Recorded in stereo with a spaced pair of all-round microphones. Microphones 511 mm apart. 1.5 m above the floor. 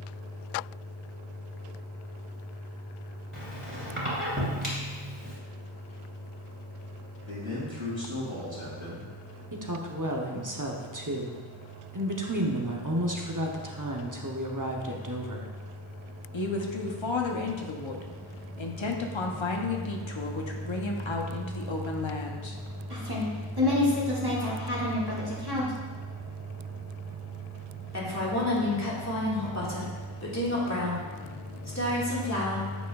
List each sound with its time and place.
3.3 s a squeak: 25° right (ahead or behind), 2.5 m
7.3 s a man speaking: 60° right (ahead or behind), 2 m
9.5 s a woman speaking: 40° right (ahead or behind), 0.8 m
16.3 s a woman speaking: 65° left (ahead or behind), 0.8 m
22.9 s a woman speaking: 50° right (ahead or behind), 1.6 m
27.9 s a woman speaking: 30° left (ahead or behind), 1.8 m